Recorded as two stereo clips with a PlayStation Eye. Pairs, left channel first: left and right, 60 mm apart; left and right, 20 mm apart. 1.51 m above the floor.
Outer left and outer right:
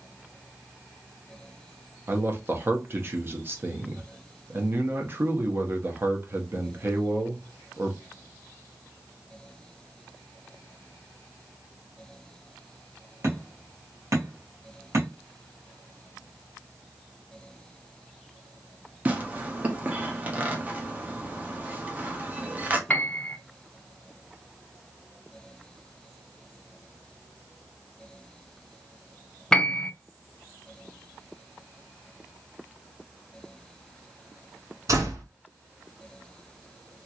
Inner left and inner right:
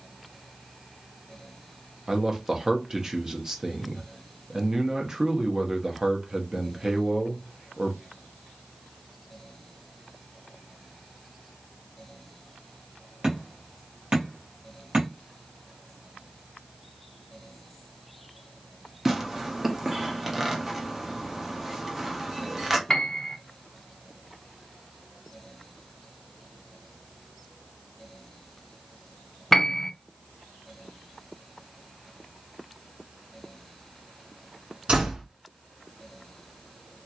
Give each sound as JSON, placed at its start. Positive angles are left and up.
{"t": 2.1, "sound": "a man speaking", "side_deg": -35, "distance_m": 0.9}
{"t": 13.2, "sound": "hammering", "side_deg": -50, "distance_m": 1.5}
{"t": 19.1, "sound": "tearing paper", "side_deg": -25, "distance_m": 0.7}
{"t": 22.9, "sound": "a piano", "side_deg": 25, "distance_m": 0.6}
{"t": 29.5, "sound": "a piano", "side_deg": 10, "distance_m": 0.5}
{"t": 34.9, "sound": "a door slam", "side_deg": -60, "distance_m": 1.4}